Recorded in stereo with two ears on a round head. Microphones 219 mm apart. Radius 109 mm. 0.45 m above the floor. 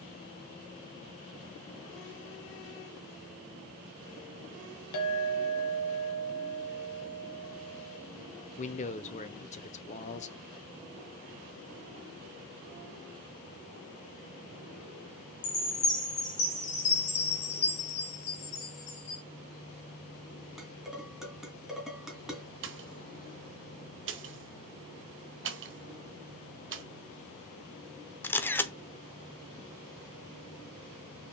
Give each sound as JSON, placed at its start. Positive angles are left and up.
{"t": 4.9, "sound": "a clink", "side_deg": 70, "distance_m": 2.0}
{"t": 8.6, "sound": "a man speaking", "side_deg": 30, "distance_m": 0.8}
{"t": 15.4, "sound": "a chime", "side_deg": 65, "distance_m": 4.0}
{"t": 20.6, "sound": "dishes clattering", "side_deg": 0, "distance_m": 2.5}
{"t": 22.6, "sound": "a pop", "side_deg": -55, "distance_m": 1.2}
{"t": 28.2, "sound": "a camera shutter", "side_deg": 10, "distance_m": 0.8}